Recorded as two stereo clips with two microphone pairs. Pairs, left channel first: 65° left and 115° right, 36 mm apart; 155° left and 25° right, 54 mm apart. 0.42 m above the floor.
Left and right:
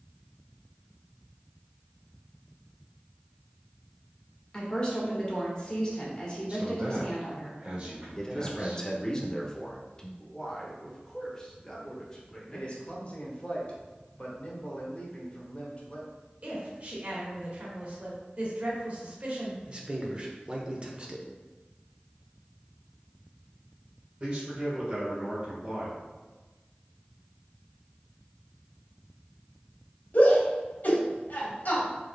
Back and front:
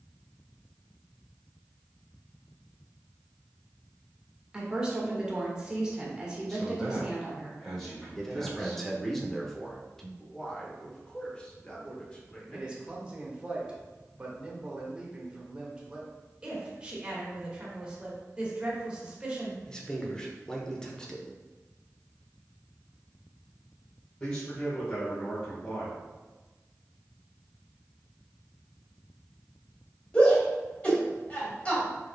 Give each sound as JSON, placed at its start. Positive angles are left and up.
{"t": 4.5, "sound": "a woman speaking", "azimuth_deg": 35, "distance_m": 1.3}
{"t": 6.5, "sound": "a man speaking", "azimuth_deg": -125, "distance_m": 1.7}
{"t": 8.2, "sound": "a man speaking", "azimuth_deg": 80, "distance_m": 0.8}
{"t": 10.2, "sound": "a man speaking", "azimuth_deg": 105, "distance_m": 1.1}
{"t": 12.5, "sound": "a man speaking", "azimuth_deg": 40, "distance_m": 1.3}
{"t": 16.4, "sound": "a woman speaking", "azimuth_deg": -85, "distance_m": 1.5}
{"t": 19.7, "sound": "a man speaking", "azimuth_deg": -145, "distance_m": 0.8}
{"t": 24.2, "sound": "a man speaking", "azimuth_deg": -160, "distance_m": 1.7}
{"t": 30.1, "sound": "a shout", "azimuth_deg": 90, "distance_m": 1.9}